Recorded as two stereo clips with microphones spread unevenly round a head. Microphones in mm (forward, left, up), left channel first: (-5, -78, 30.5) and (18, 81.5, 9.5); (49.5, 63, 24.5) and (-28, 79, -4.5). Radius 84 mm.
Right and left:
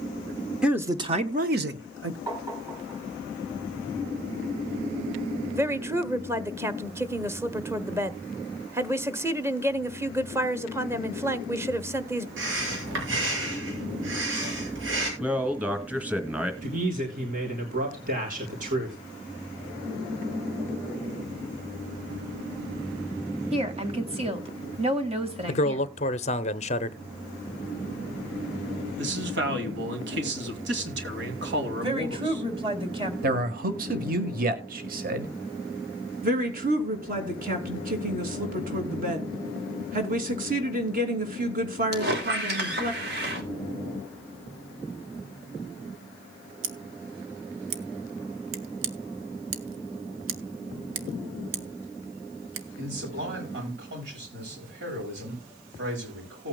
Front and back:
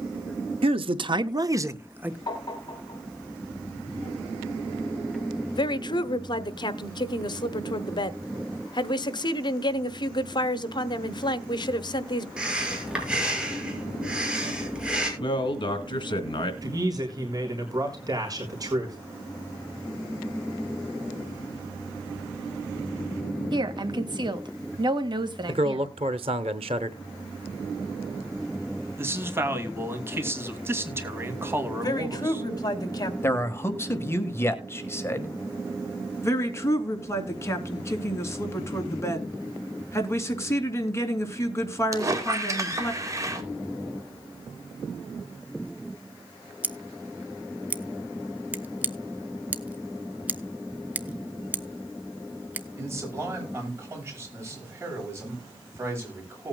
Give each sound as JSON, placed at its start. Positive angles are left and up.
{"t": 0.6, "sound": "a man speaking", "azimuth_deg": 170, "distance_m": 1.0}
{"t": 2.3, "sound": "tapping", "azimuth_deg": 15, "distance_m": 4.5}
{"t": 5.5, "sound": "a woman speaking", "azimuth_deg": 5, "distance_m": 0.9}
{"t": 12.4, "sound": "breathing", "azimuth_deg": 90, "distance_m": 5.5}
{"t": 15.2, "sound": "a man speaking", "azimuth_deg": 0, "distance_m": 2.0}
{"t": 16.6, "sound": "a man speaking", "azimuth_deg": 125, "distance_m": 3.5}
{"t": 23.5, "sound": "a woman speaking", "azimuth_deg": 140, "distance_m": 1.9}
{"t": 25.5, "sound": "a man speaking", "azimuth_deg": -150, "distance_m": 0.6}
{"t": 29.0, "sound": "a man speaking", "azimuth_deg": 105, "distance_m": 2.5}
{"t": 31.8, "sound": "a woman speaking", "azimuth_deg": 20, "distance_m": 3.0}
{"t": 33.2, "sound": "a man speaking", "azimuth_deg": 45, "distance_m": 1.5}
{"t": 36.2, "sound": "a woman speaking", "azimuth_deg": 45, "distance_m": 3.0}
{"t": 41.9, "sound": "a squeak", "azimuth_deg": 115, "distance_m": 2.5}
{"t": 46.6, "sound": "scissors", "azimuth_deg": 90, "distance_m": 1.2}
{"t": 52.8, "sound": "a man speaking", "azimuth_deg": 110, "distance_m": 8.0}